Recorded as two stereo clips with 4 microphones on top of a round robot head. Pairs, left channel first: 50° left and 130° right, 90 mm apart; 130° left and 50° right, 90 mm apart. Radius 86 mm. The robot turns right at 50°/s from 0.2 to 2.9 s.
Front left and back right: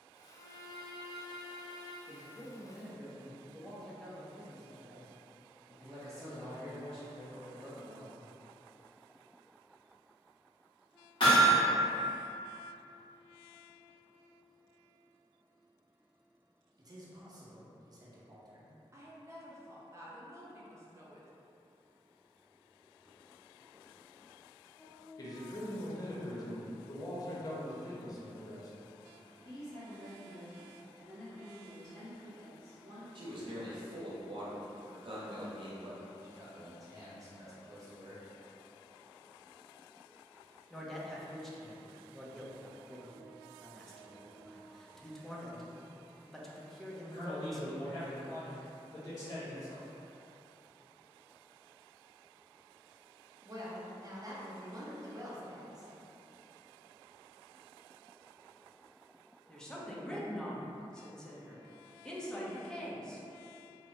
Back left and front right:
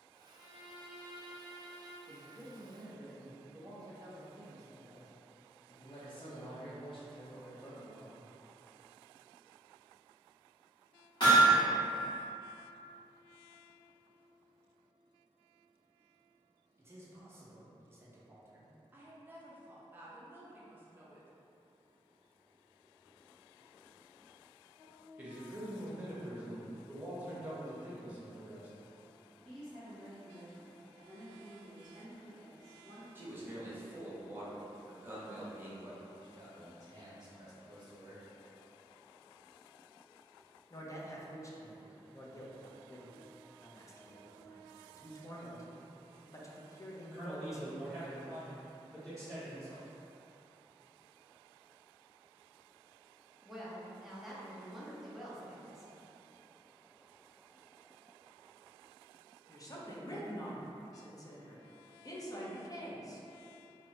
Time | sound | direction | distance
0.3 | a violin | straight ahead | 1.1 m
2.1 | a man speaking | 75° right | 0.8 m
5.7 | a man speaking | 135° left | 0.7 m
11.2 | hammering | 90° left | 1.3 m
16.8 | a man speaking | 105° right | 0.7 m
18.9 | a woman speaking | 100° right | 0.5 m
25.2 | a man speaking | 20° left | 0.7 m
29.4 | a woman speaking | 50° left | 1.8 m
33.1 | a man speaking | 115° right | 0.8 m
36.2 | a man speaking | 85° right | 0.9 m
40.7 | a man speaking | 135° left | 0.5 m
47.1 | a man speaking | 40° left | 1.0 m
53.4 | a woman speaking | 135° right | 0.7 m
59.5 | a woman speaking | 130° left | 0.5 m